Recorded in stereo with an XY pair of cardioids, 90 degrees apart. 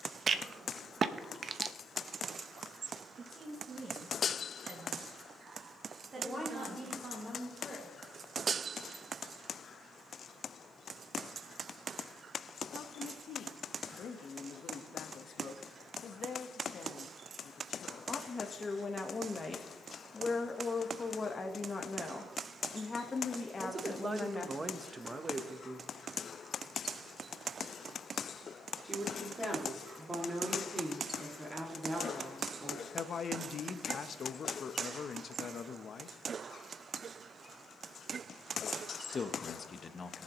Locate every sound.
0.3 s a rattle: 50° right, 0.9 m
3.2 s a woman speaking: 50° right, 2.5 m
6.2 s a woman speaking: straight ahead, 4.5 m
12.7 s a woman speaking: 65° left, 1.4 m
18.1 s a woman speaking: 30° left, 1.4 m
23.6 s a man speaking: 30° right, 1.2 m
28.8 s a woman speaking: 15° right, 2.5 m
32.9 s a man speaking: 55° left, 1.0 m
39.0 s a man speaking: 40° left, 1.1 m